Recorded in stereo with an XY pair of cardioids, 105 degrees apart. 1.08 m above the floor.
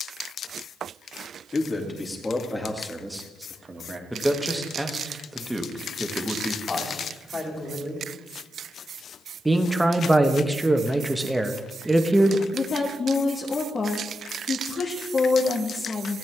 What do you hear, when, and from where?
1.5 s a man speaking: 30° left, 3 m; by 4.0 s 40° right, 1.8 m
4.1 s a man speaking: 5° right, 1.5 m
6.7 s a man speaking: 30° left, 3.5 m
9.4 s a man speaking: 10° right, 1.2 m
12.5 s a woman speaking: 40° left, 1.6 m